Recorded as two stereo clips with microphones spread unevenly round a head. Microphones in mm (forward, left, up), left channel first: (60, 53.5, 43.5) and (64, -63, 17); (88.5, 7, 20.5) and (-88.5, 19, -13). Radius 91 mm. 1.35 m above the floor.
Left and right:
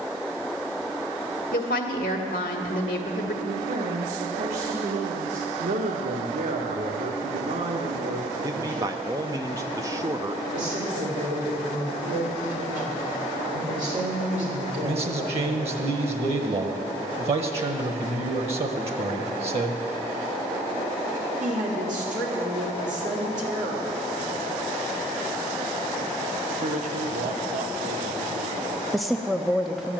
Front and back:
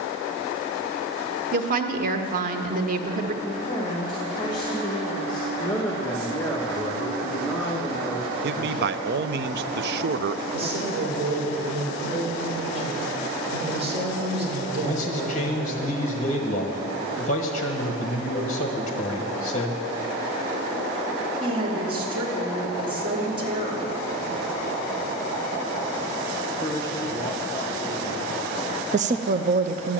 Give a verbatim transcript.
You'll find the air fine in the neighborhood reports first few months. Give me by all means the shorter. Missus James Lees Laidlaw, vice chairman of the New York Suffrage Party, said he had been stricken with the sudden terror. The sick were avoided.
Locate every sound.
1.5 s a woman speaking: 130° left, 1.3 m
3.4 s a woman speaking: 70° right, 1.5 m
5.6 s a man speaking: 80° right, 1.2 m
8.4 s a man speaking: 155° right, 0.5 m
10.5 s a woman speaking: 125° right, 4 m
14.8 s a man speaking: 60° right, 1.2 m
21.4 s a woman speaking: 120° right, 3 m
26.6 s a man speaking: 80° right, 0.9 m
28.9 s a woman speaking: 165° right, 0.5 m